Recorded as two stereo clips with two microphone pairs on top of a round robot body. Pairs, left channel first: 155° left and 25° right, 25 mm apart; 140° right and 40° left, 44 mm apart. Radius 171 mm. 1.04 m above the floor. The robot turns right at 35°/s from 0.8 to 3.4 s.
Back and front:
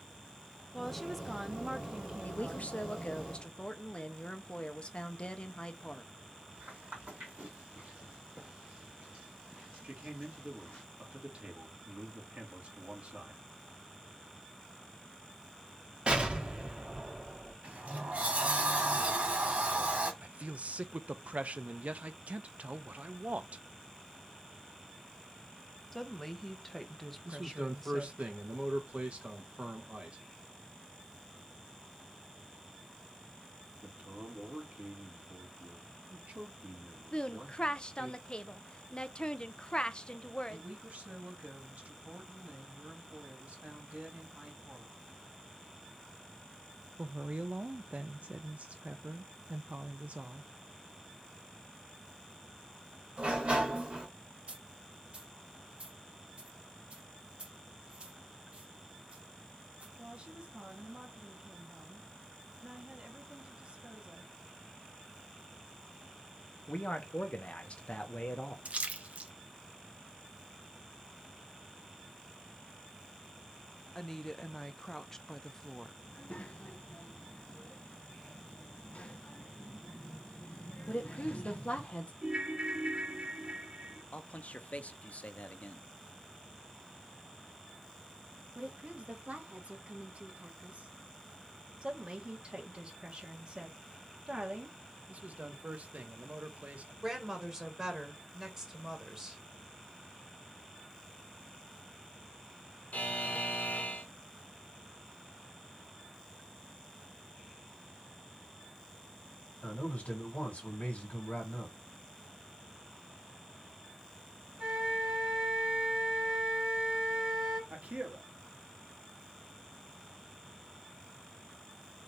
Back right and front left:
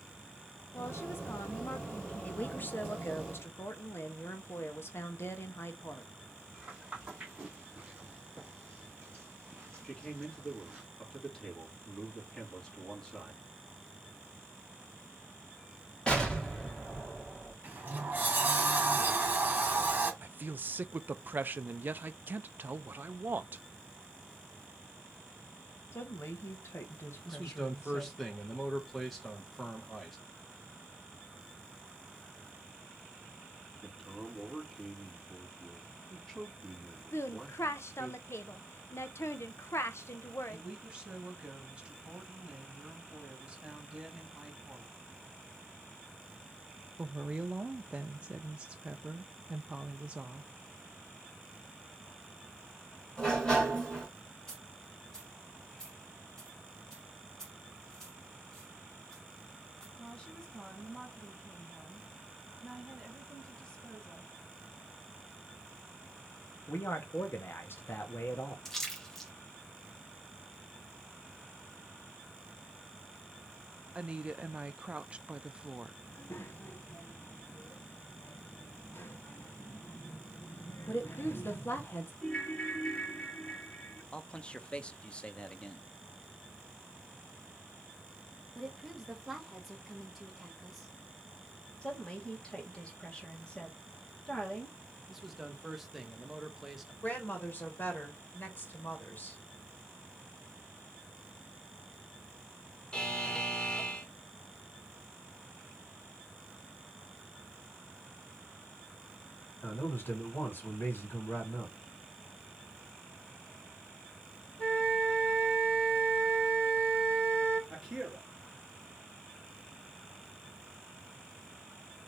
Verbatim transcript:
While she was gone, the marquis came. A week or so ago, Mister Thornton Lyne, your employer, was found dead in Hyde Park. She came into the room, up to the table, and moved the candles to one side. I feel sick with depression, and yet I can't tell what I want. Suddenly, he tightened his pressure. This was done first thing, and the motor placed on firm ice. Boone crashed on the table, and I turned and crashed into words. A week or so ago, Mister Thornton Lyne, your employer, was found dead in Hyde Park. Well, hurry along, then, said Missus Pepper, and Polly was off. While she was gone, the marketing came home, and I had everything to dispose of. We aren't organized that way at all. Anita and I crouched by the floor. But it proves the flatheads. I'll punch your face if you say that again. But it proves the flatheads are coming to attack us. Suddenly, he tightened his pressure and said, Darling. This was done first thing, and the motor placed. Grandmothers are better next to mothers. I noticed him at once when Mason come riding up. Akira.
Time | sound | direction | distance
0.7 | a woman speaking | 125° right | 0.6 m
2.2 | a woman speaking | 165° left | 0.9 m
6.5 | footsteps | 35° right | 2.0 m
9.8 | a man speaking | 60° right | 1.9 m
16.1 | an explosion | 65° right | 1.7 m
17.6 | a sliding door | straight ahead | 1.6 m
20.2 | a man speaking | straight ahead | 0.5 m
25.9 | a woman speaking | 125° right | 0.7 m
27.2 | a man speaking | 45° right | 1.6 m
33.8 | a man speaking | 50° right | 2.0 m
37.1 | a woman speaking | 150° right | 0.5 m
40.5 | a woman speaking | 20° right | 2.5 m
47.0 | a woman speaking | 15° right | 0.5 m
53.2 | a sliding door | 65° right | 1.7 m
54.5 | a dropped coin | 65° right | 1.4 m
60.0 | a woman speaking | 65° right | 1.6 m
66.7 | a man speaking | 170° right | 0.9 m
68.7 | a splash | 60° right | 0.5 m
74.0 | a woman speaking | 80° left | 0.7 m
76.0 | a child speaking | 170° right | 0.7 m
80.9 | a woman speaking | 175° right | 0.7 m
82.2 | a ringtone | 70° right | 0.8 m
84.1 | a man speaking | 150° left | 0.8 m
88.5 | a woman speaking | 45° right | 1.8 m
91.8 | a woman speaking | 65° right | 1.7 m
95.1 | a man speaking | 40° right | 1.0 m
97.0 | a woman speaking | 90° right | 1.5 m
102.9 | a buzzer | 150° left | 0.9 m
109.6 | a man speaking | 170° right | 1.5 m
114.6 | a flute | 70° right | 2 m
117.7 | a man speaking | 35° right | 1.8 m